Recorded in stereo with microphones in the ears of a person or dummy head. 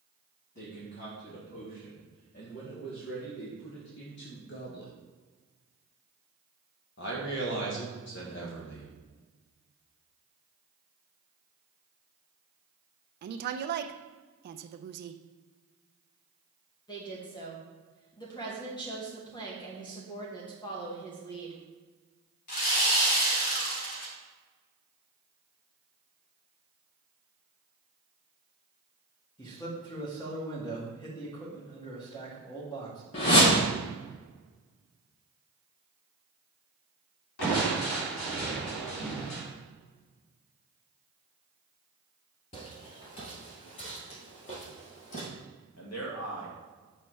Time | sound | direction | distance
0.6 | a man speaking | 45° left (ahead or behind) | 2.5 m
7.0 | a man speaking | 60° left (ahead or behind) | 1.5 m
13.2 | a woman speaking | 50° right (ahead or behind) | 0.5 m
16.9 | a woman speaking | 20° left (ahead or behind) | 1.6 m
22.5 | sawing | 45° left (ahead or behind) | 1.3 m
29.4 | a man speaking | 20° left (ahead or behind) | 1.8 m
33.1 | a whoosh | 30° left (ahead or behind) | 0.7 m
37.4 | crushing | 80° left | 3 m
42.5 | footsteps | 20° left (ahead or behind) | 1.2 m
45.8 | a man speaking | 80° left | 1.7 m